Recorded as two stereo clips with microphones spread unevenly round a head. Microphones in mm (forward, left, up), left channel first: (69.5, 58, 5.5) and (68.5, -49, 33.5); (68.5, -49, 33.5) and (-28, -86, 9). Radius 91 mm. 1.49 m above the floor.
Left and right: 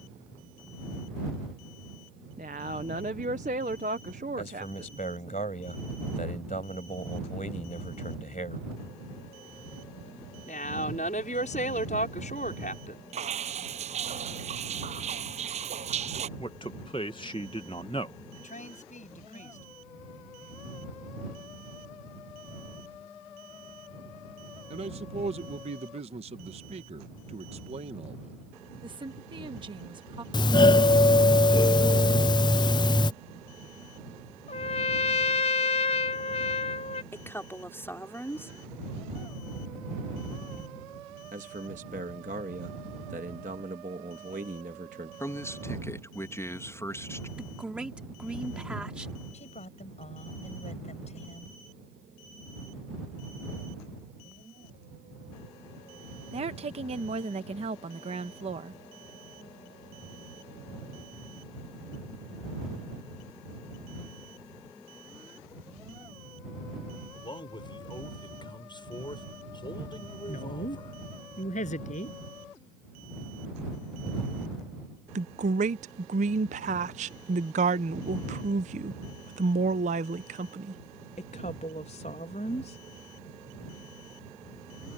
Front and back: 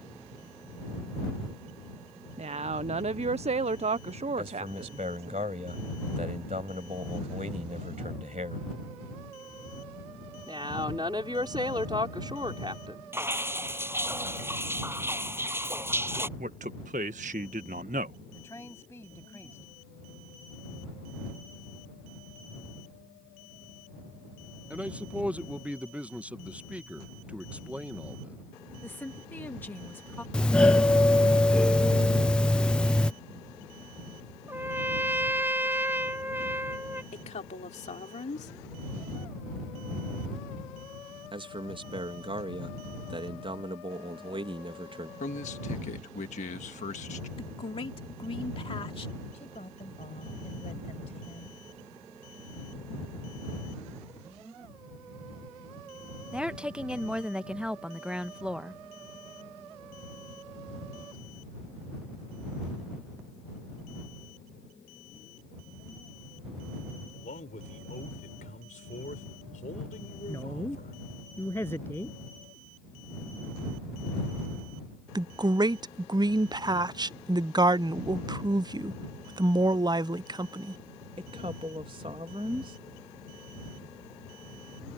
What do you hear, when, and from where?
2.4 s a woman speaking: 135° right
4.4 s a man speaking: 145° left
10.5 s a woman speaking: 130° left
13.1 s dripping: 90° right
16.4 s a man speaking: 160° left
18.3 s a man speaking: 95° left
24.7 s a man speaking: 80° right
28.8 s a woman speaking: 50° right
30.3 s a doorbell: 110° left
34.5 s a trumpet: 125° left
37.1 s a woman speaking: 15° left
41.3 s a man speaking: 120° right
45.2 s a man speaking: 25° left
47.4 s a woman speaking: 10° right
49.3 s a woman speaking: 75° left
56.3 s a woman speaking: 75° right
67.1 s a man speaking: 45° left
70.3 s a woman speaking: 100° left
75.2 s a woman speaking: 105° right
81.2 s a woman speaking: 140° left